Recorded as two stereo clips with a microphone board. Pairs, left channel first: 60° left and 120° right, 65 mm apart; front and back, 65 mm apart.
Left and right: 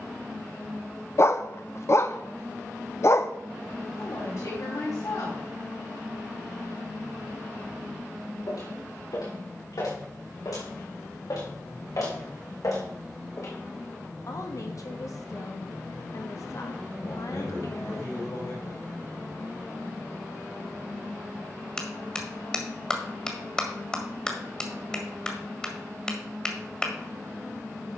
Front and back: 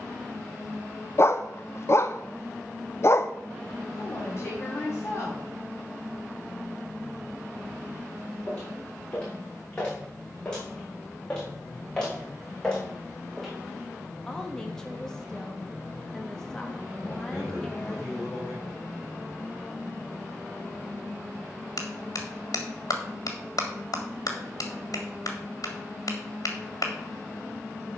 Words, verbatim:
want to take her myself. All nature was still, and the soft, mild air.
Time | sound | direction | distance
1.2 | a dog barking | 30° left | 0.6 m
4.0 | a woman speaking | 40° left | 3 m
8.5 | footsteps | 65° left | 6 m
14.3 | a woman speaking | 80° left | 1.6 m
17.0 | a man speaking | 45° left | 5.5 m
21.8 | a clap | 20° right | 1.8 m